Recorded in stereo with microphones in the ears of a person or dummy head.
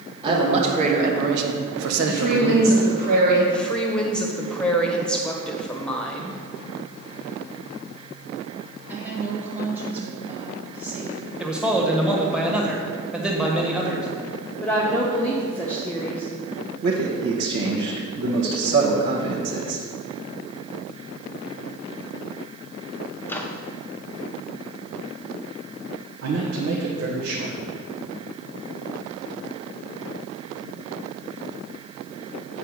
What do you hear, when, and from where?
0.2 s a man speaking: 30° right (ahead or behind), 2 m; by 2.6 s 55° right (ahead or behind), 1.6 m
2.0 s a woman speaking: 55° right (ahead or behind), 2.5 m
3.5 s a woman speaking: 10° left (ahead or behind), 1.1 m
8.9 s a woman speaking: 15° right (ahead or behind), 2.5 m
11.4 s a man speaking: centre (ahead or behind), 1.4 m
14.6 s a woman speaking: 15° left (ahead or behind), 0.9 m
16.8 s a man speaking: 60° right (ahead or behind), 1.3 m
23.2 s a microwave: 15° left (ahead or behind), 0.6 m
26.2 s a man speaking: 70° right (ahead or behind), 1.2 m